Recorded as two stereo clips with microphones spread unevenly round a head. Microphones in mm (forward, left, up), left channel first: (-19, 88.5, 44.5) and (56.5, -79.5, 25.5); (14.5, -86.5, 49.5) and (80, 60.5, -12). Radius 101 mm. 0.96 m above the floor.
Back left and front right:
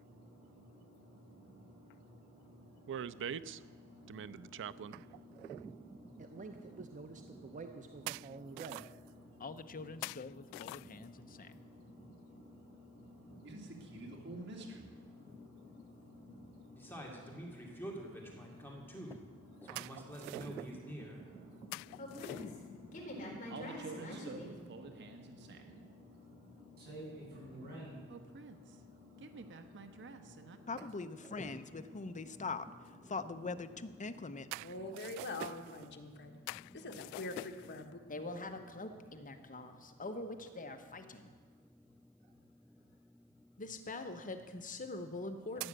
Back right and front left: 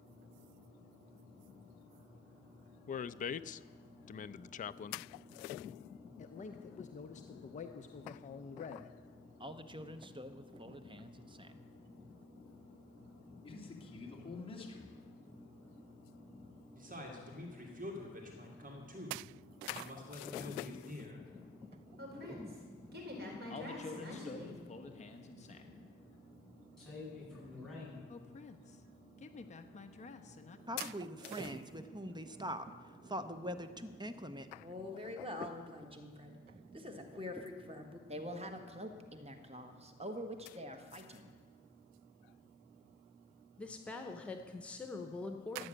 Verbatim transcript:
Where is Bates? Demanded the chaplain. At length it was noticed that the white was overhauling the red. All the children stood with folded hands and sang. It is the key to the whole mystery. Besides, Dmitri Fyodorovich might come too. I must let him know he's near. Oh, Prince, give me back my All dress. All the children stood with folded hands and sang. Save me from the rain. Oh, Prince, give me back my dress and I... Probably the friends with whom they stopped thought the weather too inclement. Oh, very well, Jingford. This is a queer freak club. They will have a cloak in their claws, over which they are fighting. This battle had considerable importance.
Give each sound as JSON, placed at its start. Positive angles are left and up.
{"t": 2.9, "sound": "a man speaking", "azimuth_deg": -65, "distance_m": 0.6}
{"t": 6.2, "sound": "a man speaking", "azimuth_deg": -60, "distance_m": 0.8}
{"t": 9.4, "sound": "a man speaking", "azimuth_deg": 80, "distance_m": 0.7}
{"t": 13.4, "sound": "a man speaking", "azimuth_deg": -50, "distance_m": 3.0}
{"t": 16.8, "sound": "a man speaking", "azimuth_deg": 35, "distance_m": 2.5}
{"t": 22.0, "sound": "a woman speaking", "azimuth_deg": 65, "distance_m": 4.5}
{"t": 23.5, "sound": "a man speaking", "azimuth_deg": -60, "distance_m": 1.4}
{"t": 26.8, "sound": "a man speaking", "azimuth_deg": -25, "distance_m": 7.0}
{"t": 28.1, "sound": "a woman speaking", "azimuth_deg": -60, "distance_m": 1.2}
{"t": 30.7, "sound": "a woman speaking", "azimuth_deg": 75, "distance_m": 0.6}
{"t": 34.6, "sound": "a woman speaking", "azimuth_deg": 105, "distance_m": 1.5}
{"t": 38.1, "sound": "a man speaking", "azimuth_deg": 75, "distance_m": 1.3}
{"t": 43.6, "sound": "a woman speaking", "azimuth_deg": 140, "distance_m": 0.9}